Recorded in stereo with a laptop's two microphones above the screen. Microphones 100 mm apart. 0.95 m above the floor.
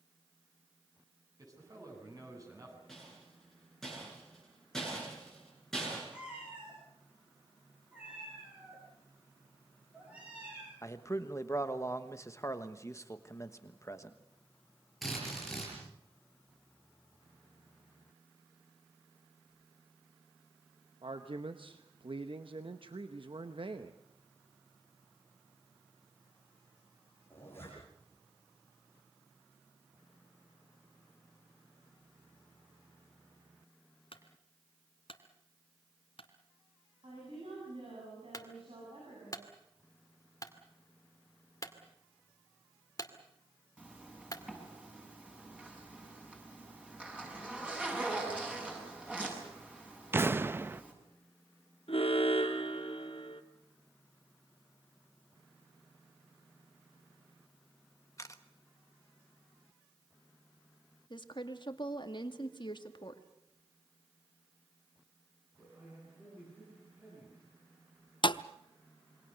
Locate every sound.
1.4 s a man speaking: 35° right (ahead or behind), 8.5 m
2.9 s a rattle: 5° left (ahead or behind), 9 m
6.1 s a cat meowing: 15° right (ahead or behind), 9.5 m
10.8 s a man speaking: 30° left (ahead or behind), 1.3 m
15.0 s a drill: centre (ahead or behind), 7 m
21.0 s a man speaking: 60° right (ahead or behind), 0.9 m
27.3 s a zipper: 20° left (ahead or behind), 7 m
34.1 s a clunk: 65° left (ahead or behind), 1.9 m
37.0 s a woman speaking: 65° right (ahead or behind), 8.5 m
38.3 s a clunk: 35° left (ahead or behind), 2 m
43.8 s a zipper: 10° right (ahead or behind), 7 m
50.1 s an explosion: 20° right (ahead or behind), 0.6 m
51.9 s an alarm: 70° left (ahead or behind), 1.1 m
58.2 s a camera shutter: 30° left (ahead or behind), 1.3 m
61.1 s a woman speaking: 50° left (ahead or behind), 1.9 m
65.6 s a man speaking: 20° right (ahead or behind), 7.5 m
68.2 s a thud: 50° left (ahead or behind), 0.7 m